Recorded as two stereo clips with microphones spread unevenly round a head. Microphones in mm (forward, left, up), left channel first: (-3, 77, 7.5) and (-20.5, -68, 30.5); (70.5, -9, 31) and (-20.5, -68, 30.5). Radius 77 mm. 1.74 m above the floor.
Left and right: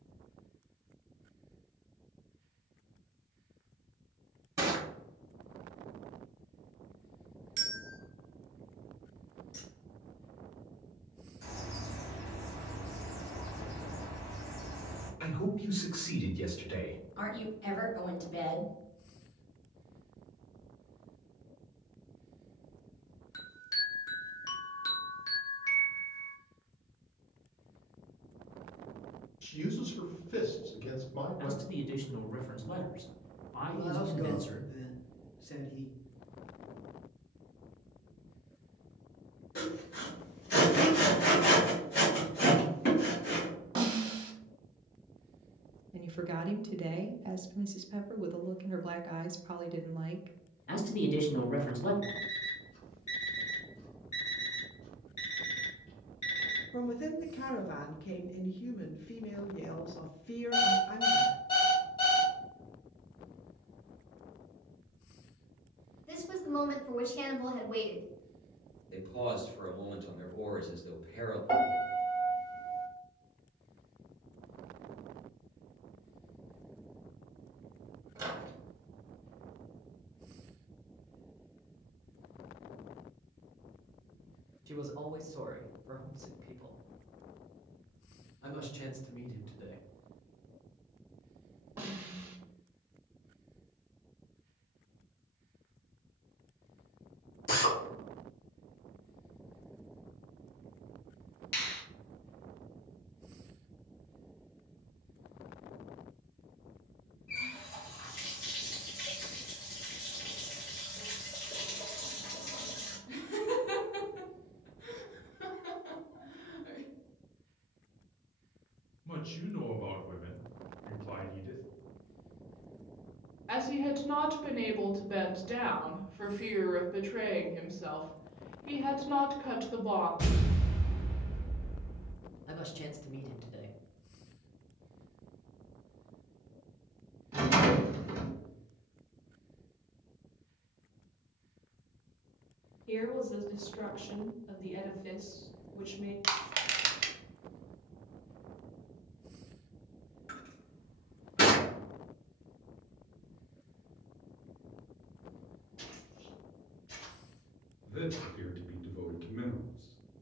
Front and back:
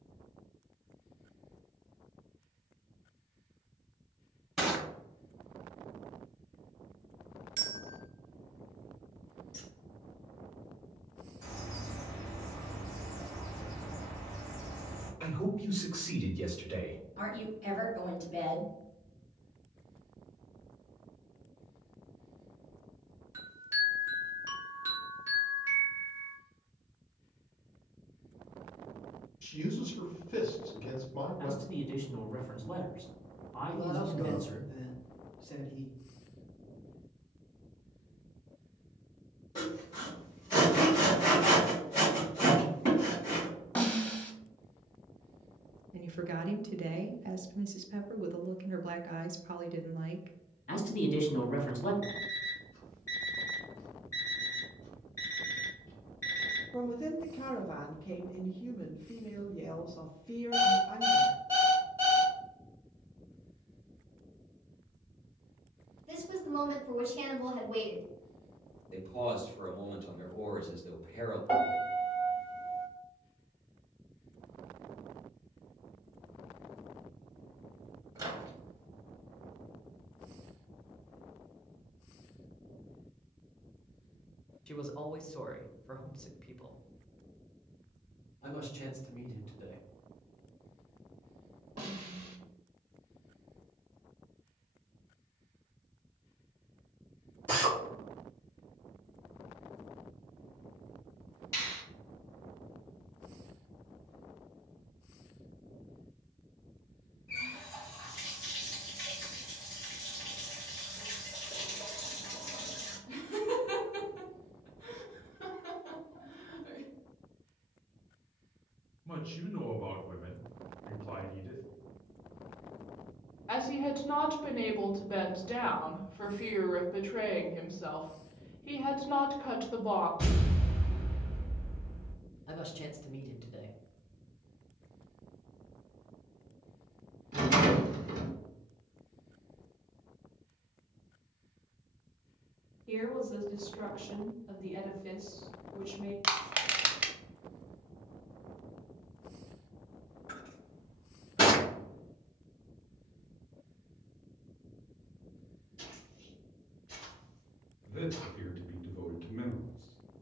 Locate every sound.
4.6 s crushing: 55° right, 0.8 m
7.6 s a bell: 145° right, 0.9 m
9.5 s keys jangling: 90° left, 1.6 m
11.4 s a bird: 100° left, 1.5 m
15.2 s a man speaking: 105° left, 1.6 m
17.2 s a woman speaking: 70° left, 1.9 m
23.3 s a chime: 150° left, 0.6 m
29.4 s a man speaking: 65° left, 1.0 m
31.4 s a man speaking: 110° left, 0.8 m
33.7 s a man speaking: 95° left, 1.1 m
39.5 s sawing: 90° left, 1.5 m
43.8 s a snare drum: 45° right, 0.7 m
45.9 s a woman speaking: 150° right, 0.5 m
50.7 s a man speaking: 40° left, 0.9 m
52.0 s an alarm clock: 85° left, 1.0 m
56.7 s a woman speaking: 100° left, 0.6 m
60.5 s an alarm clock: 145° left, 1.7 m
66.1 s a woman speaking: 160° left, 1.2 m
68.9 s a man speaking: 85° left, 2.0 m
71.5 s a piano: 50° left, 1.0 m
78.2 s a microwave: 115° right, 0.8 m
84.7 s a man speaking: 45° right, 0.6 m
88.4 s a man speaking: 85° left, 1.1 m
91.8 s a snare drum: 165° right, 0.9 m
97.5 s a drill: 110° left, 1.3 m
101.5 s a finger snap: 105° left, 1.4 m
107.3 s a running tap: 105° left, 1.7 m
113.1 s laughter: 90° left, 1.7 m
119.0 s a man speaking: 115° left, 0.9 m
123.5 s a woman speaking: 30° right, 0.6 m
130.2 s an explosion: 120° left, 1.8 m
132.5 s a man speaking: 45° left, 0.7 m
137.3 s a rattle: 165° right, 1.3 m
142.9 s a woman speaking: 125° left, 1.4 m
146.2 s crushing: 70° right, 0.5 m
150.3 s crushing: 80° left, 1.2 m
155.8 s footsteps: 175° right, 1.9 m; by 158.3 s 105° left, 3 m
157.9 s a man speaking: 75° left, 1.3 m